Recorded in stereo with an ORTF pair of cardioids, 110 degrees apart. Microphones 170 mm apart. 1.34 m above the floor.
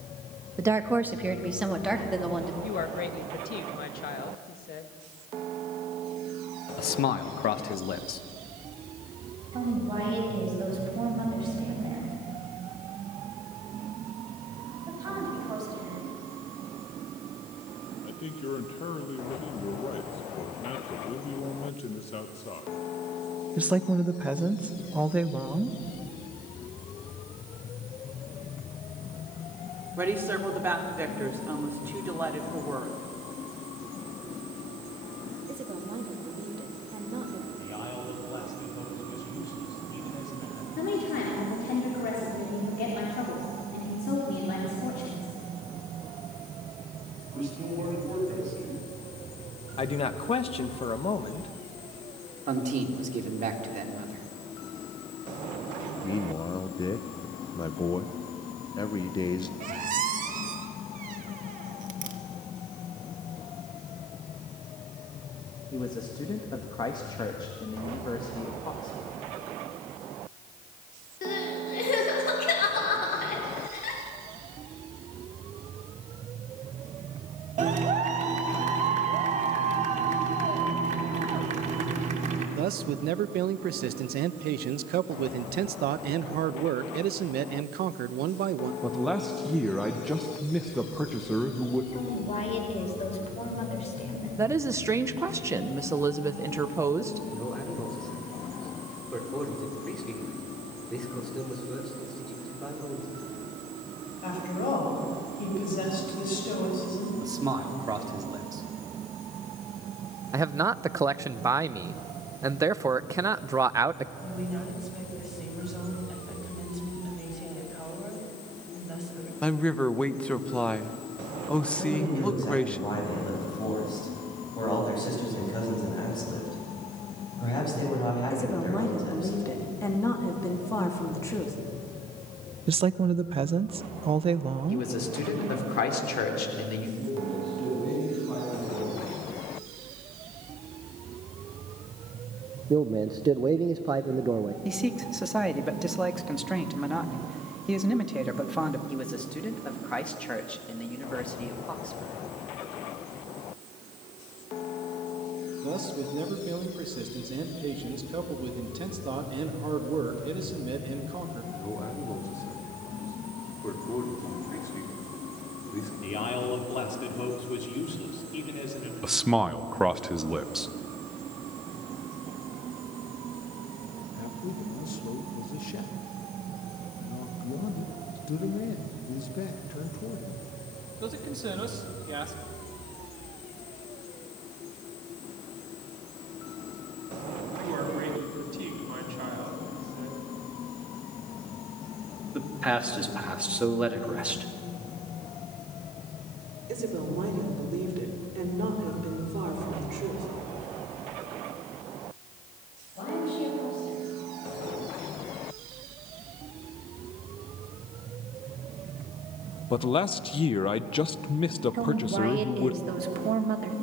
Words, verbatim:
The dark horse appeared to be somewhat darker than the one to... You are greatly fatigued, my child, he said. A smile crossed his lips. Tell me why it is those poor mothers stand there. The pond close to her. I think you're entirely within your rights, but naturally we won't mention this outside. Just like one of the peasants, all day long? Reddy circled about the victors, almost too delighted for words. Isabel might have believed it, and not it. The Isle was blessed with those who was useless, even as men. How many times have the tender caresses made me forget my troubles, and console me in my misfortunes? I do not question for a moment. Fantine was given back to that mother. Meanwhile, Dick, my boy, every day's... He was a student of Christ Church in the University of Oxford. Thus, with never-failing persistence and patience, coupled with intense thought and hard work, Edison met and conquered one by one. But last year, I just missed a purchaser who would... Why it is those poor mothers stand there. That is a strange question, Miss Elizabeth interposed. No animals, but according to the prescription, this custom was first instituted by Moses. After all, he possessed the stoicism. A smile crossed his lips. I have not the collection by me, and therefore cannot draw out a... Will we not expect the same result at the commencement of Asiatic power? Thus my river waits reply. Oh, see, look gracious. Why they lived in the forest, where all their sisters and cousins and aunts lived. Perhaps they were not happy. Isabel might have believed it, and not have been far from the truth. Just like one of the peasants, all day long? He was a student of Christ Church in the... The old man stood waving his pipe in the doorway. He seeks society, but dislikes constraint and monotony. He is an imitator, but fond of... He was a student of Christ Church in the University of Oxford. Thus, with never-failing persistence and patience, coupled with intense thought and hard work, Edison met and conquered. No animals, for according to the prescription, the Isle of Blessed Hopes was useless, even as an... A smile crossed his lips. Stood a man with his back turned toward him. Does it concern us? He asked. You are greatly fatigued, my child, he said. The past is past, so let it rest. Isabel might have believed it, and not have been far from the truth. Why was she a poster? But last year, I just missed a purchaser who would... Why it is those poor mothers.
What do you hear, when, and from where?
0.6 s a woman speaking: 20° right, 1.2 m; by 2.5 s straight ahead, 2.5 m
2.6 s a woman speaking: 60° left, 1.8 m
6.8 s a man speaking: 65° left, 1.3 m
9.5 s a woman speaking: 30° right, 8 m
14.9 s a woman speaking: 20° right, 10 m
18.0 s a man speaking: 35° left, 1.4 m
23.6 s a woman speaking: 10° right, 1.4 m
30.0 s a woman speaking: 15° right, 3 m
35.5 s a woman speaking: 30° right, 3 m
37.6 s a man speaking: 20° left, 6 m
40.8 s a woman speaking: 70° left, 4 m
47.3 s a man speaking: 45° right, 8.5 m
49.8 s a man speaking: 35° left, 1.5 m
52.5 s a man speaking: 50° right, 3 m
56.0 s a man speaking: 25° left, 1.0 m
59.6 s a squeak: 50° right, 1.7 m
65.7 s a man speaking: 25° left, 1.7 m
71.2 s crying: 55° left, 5 m
77.6 s a clap: 45° right, 3 m
82.6 s a man speaking: 70° right, 0.9 m
88.8 s a man speaking: straight ahead, 1.5 m
91.9 s a woman speaking: 40° left, 5.5 m
94.4 s a woman speaking: 20° right, 1.2 m
97.3 s a man speaking: 5° left, 5 m
104.2 s a woman speaking: 55° left, 7.5 m
107.2 s a man speaking: 20° right, 3.5 m
110.3 s a man speaking: 20° right, 0.6 m
114.2 s a woman speaking: 5° right, 7 m
119.4 s a man speaking: 5° left, 1.1 m
121.8 s a man speaking: 25° left, 9.5 m
128.3 s a woman speaking: 15° left, 3 m
132.7 s a woman speaking: 35° right, 0.8 m
134.7 s a man speaking: 70° left, 3.5 m
137.0 s a man speaking: 5° left, 8.5 m
142.7 s a man speaking: 25° right, 0.7 m
144.7 s a man speaking: 5° right, 1.8 m
148.9 s a man speaking: 5° left, 2.5 m
155.6 s a man speaking: 30° right, 2 m
161.5 s a man speaking: 20° left, 4 m
166.0 s a man speaking: 45° left, 3 m
169.0 s a man speaking: 5° right, 0.9 m
174.1 s a man speaking: 55° left, 1.5 m
181.0 s a man speaking: 25° right, 3 m
187.6 s a woman speaking: 65° right, 3.5 m
192.3 s a man speaking: 5° right, 2.5 m
196.7 s a woman speaking: 50° right, 5 m
202.9 s a woman speaking: 55° left, 9.5 m
209.7 s a man speaking: 30° left, 0.8 m
211.7 s a woman speaking: 70° right, 2.5 m